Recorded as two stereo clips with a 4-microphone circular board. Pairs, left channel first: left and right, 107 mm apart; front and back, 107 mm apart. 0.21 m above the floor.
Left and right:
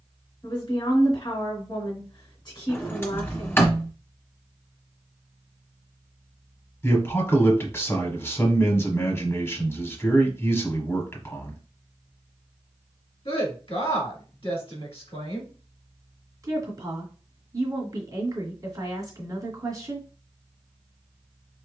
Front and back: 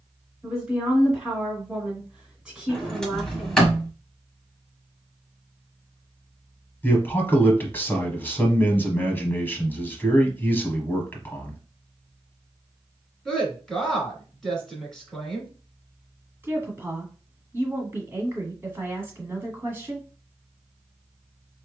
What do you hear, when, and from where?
0.4 s a woman speaking: 100° left, 2 m
2.7 s a sliding door: 70° left, 1.2 m
6.8 s a man speaking: 50° left, 1.1 m
13.2 s a woman speaking: 85° left, 1.8 m
16.4 s a woman speaking: 120° right, 1.8 m